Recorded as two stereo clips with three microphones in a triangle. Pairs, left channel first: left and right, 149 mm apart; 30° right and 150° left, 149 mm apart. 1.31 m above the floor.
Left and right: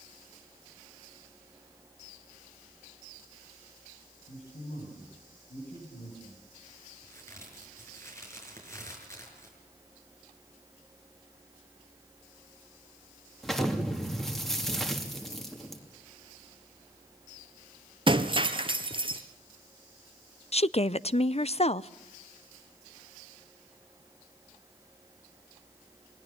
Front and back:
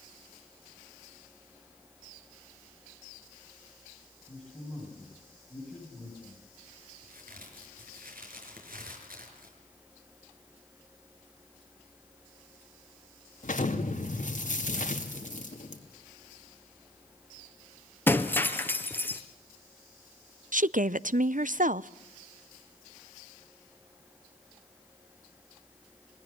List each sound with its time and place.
4.3 s a man speaking: 60° left, 8 m
7.0 s a crack: 160° left, 6 m
13.4 s an explosion: straight ahead, 2.5 m
18.1 s breaking glass: 95° right, 1.5 m
20.5 s a woman speaking: 130° left, 0.5 m